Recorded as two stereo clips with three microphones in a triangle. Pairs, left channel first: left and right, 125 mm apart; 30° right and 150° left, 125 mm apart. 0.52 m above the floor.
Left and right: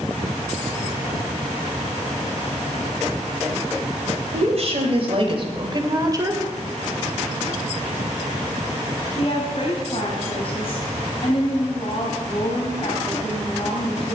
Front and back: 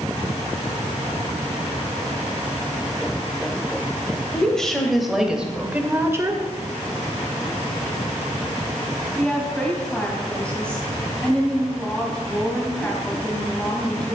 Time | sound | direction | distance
4.3 | a woman speaking | 115° right | 3 m
9.2 | a woman speaking | 50° left | 3 m